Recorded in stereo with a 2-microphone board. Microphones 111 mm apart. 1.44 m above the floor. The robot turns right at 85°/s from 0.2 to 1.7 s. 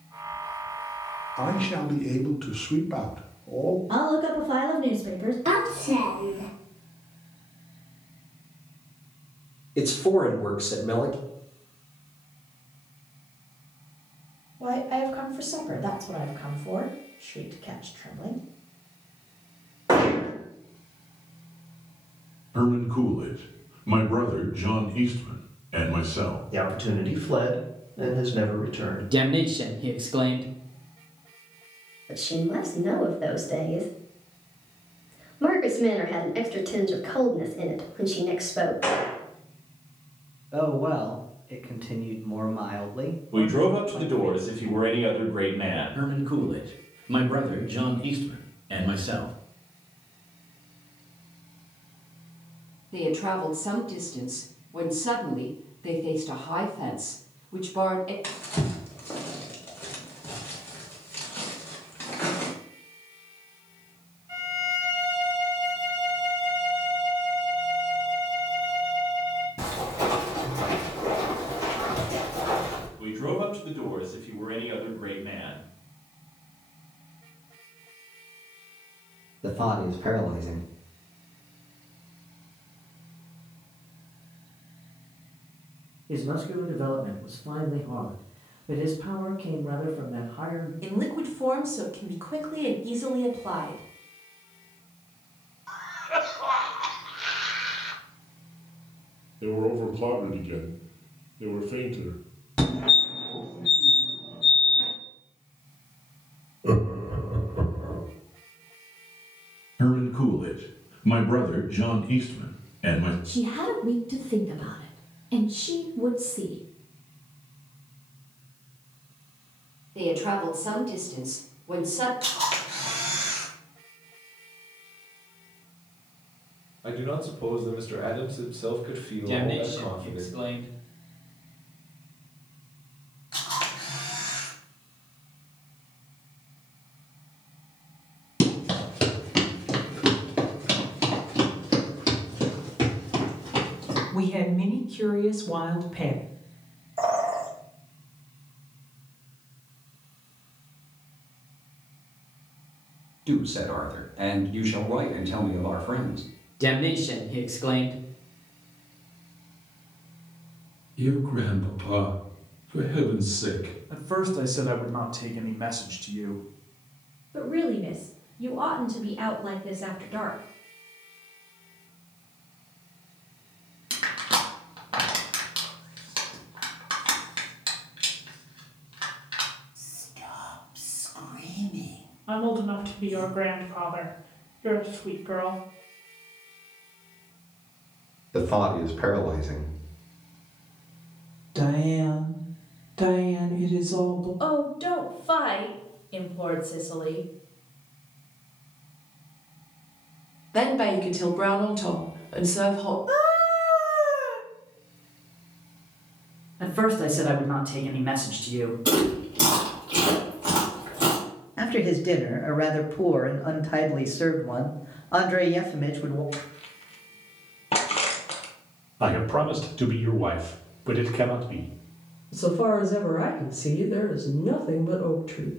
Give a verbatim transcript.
I shall be able to sweep out all... I'll look up a file of newspapers. Upsend. It's foreign work, said Melick. Why, I have come for supper. That's what I have come for, shrieked Ketch, trembling. Herman Coolidge, my brother, John Eastman, and myself. The opportunity fled and has never returned. Damnation, he exclaimed. But she must know of those days. Margaret's manner had an extra tinge of coldness in it when she next spoke. Oh, well, it continued more mildly. We drove up to the door as if you were any other great man. Herman Coolidge, my brother, John Eastman, and myself. They had traveled some distance when suddenly they faced a high fence which barred a... We drove up to the door as if you were any other great man. The thought is paralyzing. His muscular development was finely hard, but his power came rather from that higher... in liquid form so it can be quickly and easily applied. They were overclouded again. They were fainter. Herman Coolidge, my brother, John Eastman, and my... She had a week to think about it, and she would see. They had traveled some distance when suddenly... I do not suppose that Mister Adams himself could feel Damnation, all that confident. He explained. We had many curious wild pets. Do, said Arthur, and you shall write and tell me of our friends. Damnation, he exclaimed. Dear Grandpapa, for heaven's sake. At first I said I would not take any message to you. But really, miss, you oughtn't to be out like this after dark. Stop screaming. I'm old enough to be your grandfather. You're a sweet girl. The thought is paralyzing. Diane, Diane, it is all... Oh, don't fight, implored Cicely. Then bake until brown on top and serve hot. Ah! At first I said I would not take any message to you. After his dinner, a rather poor and untidily served one, Andrei Yefimych would walk... I have promised to be your wife, but it cannot be. So far as ever I can see, there is nothing but oak trees.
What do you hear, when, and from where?
1.4 s a man speaking: 30° left (ahead or behind), 0.7 m; by 3.8 s 5° left (ahead or behind), 0.7 m
3.9 s a woman speaking: 55° right (ahead or behind), 1.6 m
5.5 s a child speaking: 80° right, 1.8 m
9.8 s a man speaking: 20° left (ahead or behind), 0.7 m
14.6 s a woman speaking: 60° right (ahead or behind), 1.4 m
19.9 s hammering: 40° right (ahead or behind), 1.7 m
22.5 s a man speaking: 80° right, 1.8 m
26.5 s a man speaking: 60° right (ahead or behind), 1.4 m
29.1 s a man speaking: 45° right (ahead or behind), 0.6 m
32.1 s a woman speaking: 5° right (ahead or behind), 1.0 m
38.8 s a gunshot: 15° left (ahead or behind), 1.1 m
40.5 s a man speaking: 15° right (ahead or behind), 0.7 m
43.3 s a man speaking: 55° right (ahead or behind), 1.4 m
46.0 s a man speaking: 50° right (ahead or behind), 0.8 m
52.9 s a woman speaking: 60° right (ahead or behind), 1.4 m
58.2 s a drawer: 20° left (ahead or behind), 0.9 m
64.3 s a violin: 40° right (ahead or behind), 1.5 m
69.6 s footsteps: 30° right (ahead or behind), 1.7 m; by 72.9 s 25° right (ahead or behind), 1.9 m
73.0 s a man speaking: 55° right (ahead or behind), 1.3 m
79.4 s a man speaking: 70° right (ahead or behind), 0.9 m
86.1 s a man speaking: 75° right (ahead or behind), 0.7 m
90.8 s a woman speaking: 25° right (ahead or behind), 0.8 m
95.7 s a cough: centre (ahead or behind), 0.7 m
99.4 s a man speaking: 60° right (ahead or behind), 0.7 m
102.6 s a fire alarm: 10° left (ahead or behind), 1.1 m
106.6 s laughter: 80° right, 1.9 m
109.8 s a man speaking: 80° left, 0.6 m
113.2 s a woman speaking: 55° right (ahead or behind), 1.5 m
120.0 s a woman speaking: 70° right (ahead or behind), 1.3 m
122.2 s a camera shutter: 55° right (ahead or behind), 0.9 m
126.8 s a man speaking: 45° right (ahead or behind), 1.1 m
129.3 s a man speaking: 55° right (ahead or behind), 1.2 m
133.3 s a camera shutter: 40° left (ahead or behind), 0.9 m
138.4 s running footsteps: 20° left (ahead or behind), 1.6 m; by 144.0 s 50° right (ahead or behind), 2.5 m
144.1 s a woman speaking: centre (ahead or behind), 0.8 m
147.0 s a bird: 50° right (ahead or behind), 0.8 m
153.3 s a man speaking: 70° right (ahead or behind), 0.9 m
156.6 s a man speaking: 25° left (ahead or behind), 0.8 m
161.0 s a man speaking: 90° right, 1.8 m
163.9 s a man speaking: 35° right (ahead or behind), 0.6 m
167.3 s a woman speaking: 35° right (ahead or behind), 0.7 m
173.9 s crushing: 50° right (ahead or behind), 0.8 m
179.8 s whispering: 55° right (ahead or behind), 1.1 m
182.3 s a woman speaking: 60° right (ahead or behind), 1.3 m
188.3 s a man speaking: 5° right (ahead or behind), 0.9 m
191.6 s a woman speaking: 50° right (ahead or behind), 1.1 m
194.4 s a woman speaking: 45° left (ahead or behind), 0.7 m
200.5 s a woman speaking: 5° left (ahead or behind), 0.9 m
203.1 s a scream: 80° right, 1.9 m
206.6 s a man speaking: 15° right (ahead or behind), 0.9 m
208.8 s chewing: 40° right (ahead or behind), 1.5 m
211.6 s a man speaking: 20° left (ahead or behind), 0.6 m
216.3 s crushing: 60° left (ahead or behind), 0.5 m
219.0 s a man speaking: 60° right (ahead or behind), 1.1 m
222.3 s a woman speaking: 50° left (ahead or behind), 0.6 m